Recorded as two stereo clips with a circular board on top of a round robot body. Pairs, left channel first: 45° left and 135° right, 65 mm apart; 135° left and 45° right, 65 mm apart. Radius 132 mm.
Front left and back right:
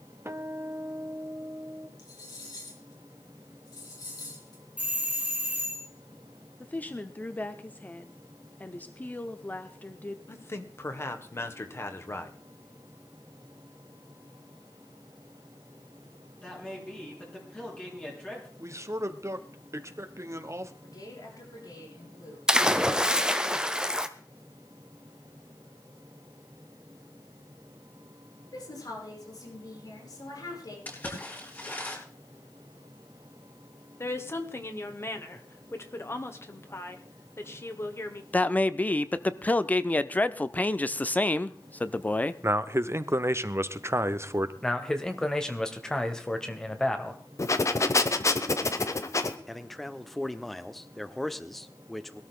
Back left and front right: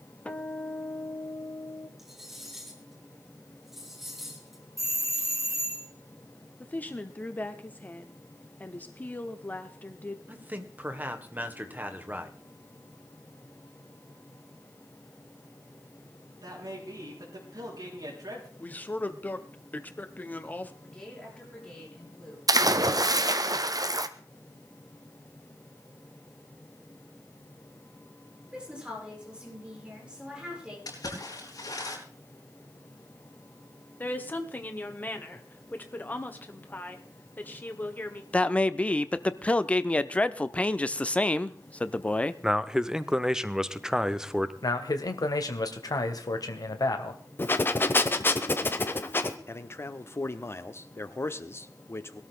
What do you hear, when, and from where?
0.2 s a guitar: 160° right, 1.6 m
2.0 s cutlery clinking: 40° left, 4 m
4.8 s a doorbell: 70° right, 2.5 m
6.6 s a woman speaking: 90° left, 1.2 m
10.3 s a man speaking: 10° left, 2 m
16.4 s a man speaking: 25° right, 5 m
18.6 s a man speaking: 165° right, 1.6 m
20.8 s a woman speaking: 55° left, 8 m
22.5 s a splash: 60° right, 1.0 m
28.5 s a woman speaking: 30° left, 9 m
30.9 s a splash: 105° left, 8.5 m
34.0 s a woman speaking: 80° left, 2.0 m
38.3 s a man speaking: 85° left, 0.9 m
42.4 s a man speaking: 125° right, 1.1 m
44.6 s a man speaking: 125° left, 1.8 m
47.4 s breathing: 80° left, 1.2 m
49.5 s a man speaking: 130° left, 1.2 m